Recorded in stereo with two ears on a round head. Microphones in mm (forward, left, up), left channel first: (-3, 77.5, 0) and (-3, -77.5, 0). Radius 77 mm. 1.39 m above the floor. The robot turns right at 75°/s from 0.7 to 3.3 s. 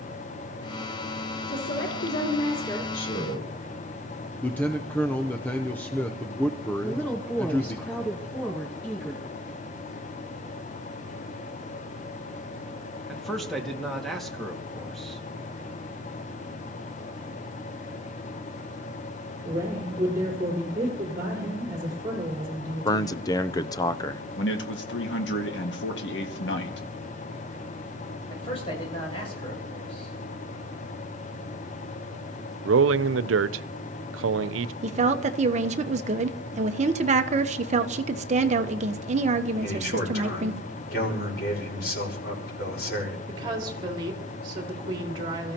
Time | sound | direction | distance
1.5 | a woman speaking | 65° left | 4 m
2.9 | a man speaking | 65° left (ahead or behind) | 4.5 m
4.4 | a man speaking | 10° left (ahead or behind) | 0.7 m
6.8 | a woman speaking | 5° left (ahead or behind) | 3.5 m
13.1 | a man speaking | centre (ahead or behind) | 2 m
19.4 | a woman speaking | 20° right (ahead or behind) | 4.5 m
22.9 | a man speaking | 20° left (ahead or behind) | 0.7 m
24.4 | a man speaking | 75° left (ahead or behind) | 1.8 m
28.3 | a man speaking | 35° left (ahead or behind) | 8 m
32.6 | a man speaking | 85° right | 0.6 m
34.8 | a woman speaking | 40° right (ahead or behind) | 1.0 m
39.6 | a man speaking | 65° left (ahead or behind) | 5.5 m
43.3 | a woman speaking | 30° right (ahead or behind) | 3 m